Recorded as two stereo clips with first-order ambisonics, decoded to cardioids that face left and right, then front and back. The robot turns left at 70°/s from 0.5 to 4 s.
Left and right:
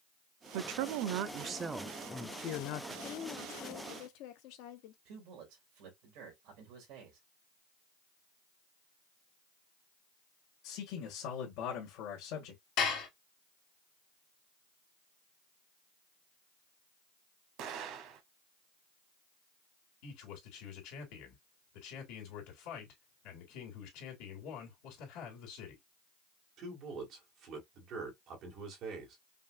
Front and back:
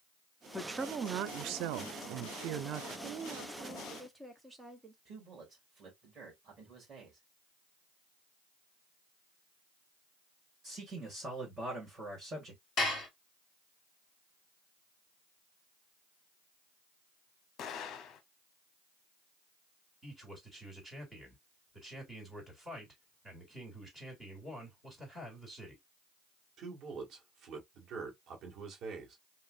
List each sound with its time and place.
0.5 s a woman speaking: 85° right, 0.6 m; by 2.9 s 110° left, 0.6 m
3.0 s a woman speaking: 165° left, 1.0 m; by 5.0 s 100° left, 1.0 m
5.0 s a man speaking: 120° right, 2 m
10.6 s a man speaking: 105° left, 1.7 m
12.8 s dishes clattering: 55° left, 2 m
17.6 s an explosion: 50° right, 0.6 m
20.0 s a man speaking: 100° left, 2.5 m
26.6 s a man speaking: 135° right, 1.9 m